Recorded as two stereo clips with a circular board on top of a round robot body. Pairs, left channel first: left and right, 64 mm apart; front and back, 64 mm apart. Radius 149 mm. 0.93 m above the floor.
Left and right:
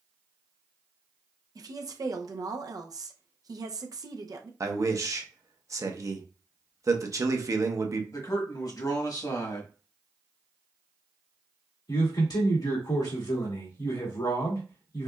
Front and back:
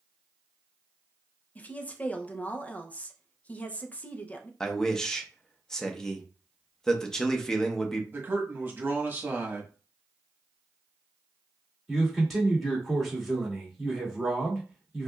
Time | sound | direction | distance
1.6 | a woman speaking | 65° right | 0.8 m
4.6 | a man speaking | 75° right | 1.0 m
8.1 | a man speaking | 120° left | 1.3 m
11.9 | a man speaking | 90° left | 2 m